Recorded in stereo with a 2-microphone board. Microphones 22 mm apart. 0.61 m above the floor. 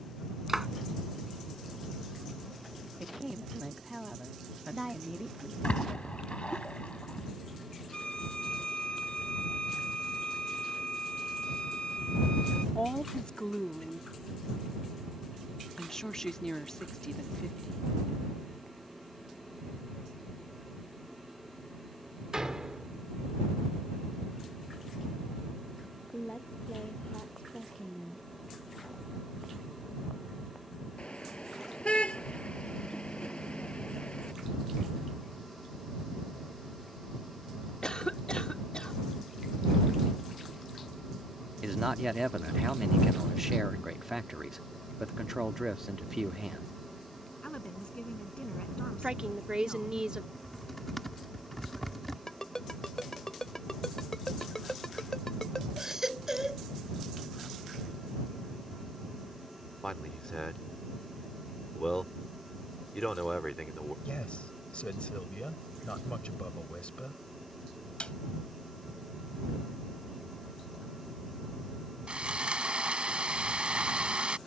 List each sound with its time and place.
0.5 s a clap: 10° right (ahead or behind)
3.0 s a woman speaking: 20° right (ahead or behind)
5.6 s a splash: 90° left
7.9 s a violin: 60° left (ahead or behind)
12.8 s a woman speaking: 40° left (ahead or behind)
15.8 s a woman speaking: 25° left (ahead or behind)
22.3 s a door slam: 35° right (ahead or behind)
26.1 s a woman speaking: 75° left (ahead or behind)
31.0 s a car horn: 70° left (ahead or behind)
37.8 s a cough: 45° left (ahead or behind)
41.6 s a man speaking: 20° right (ahead or behind)
47.4 s a woman speaking: 65° left (ahead or behind)
49.0 s a woman speaking: 45° right (ahead or behind)
50.3 s typing on a keyboard: 10° left (ahead or behind)
52.3 s a ringtone: 25° left (ahead or behind)
55.8 s a baby crying: 25° right (ahead or behind)
59.8 s a man speaking: 35° left (ahead or behind)
64.0 s a man speaking: 75° left (ahead or behind)
68.0 s a snare drum: 65° left (ahead or behind)
72.1 s sawing: 60° right (ahead or behind)